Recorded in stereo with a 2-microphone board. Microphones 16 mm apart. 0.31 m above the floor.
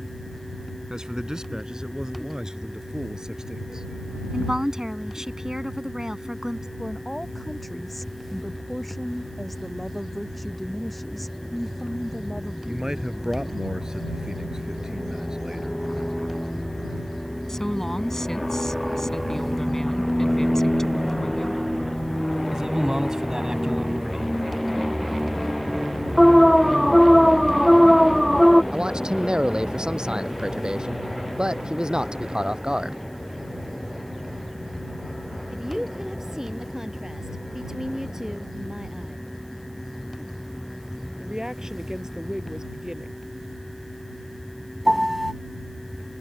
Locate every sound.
0.9 s a man speaking: 65° right (ahead or behind); by 3.9 s 60° right (ahead or behind)
4.3 s a woman speaking: 50° right (ahead or behind)
6.8 s a woman speaking: 15° left (ahead or behind)
12.7 s a man speaking: 45° right (ahead or behind)
17.5 s a woman speaking: 35° left (ahead or behind)
22.5 s a man speaking: 55° right (ahead or behind)
26.2 s an alarm: 5° right (ahead or behind)
28.7 s a man speaking: 80° right
35.5 s a woman speaking: 30° right (ahead or behind)
41.2 s a woman speaking: 55° right (ahead or behind)
44.9 s a piano: 5° right (ahead or behind)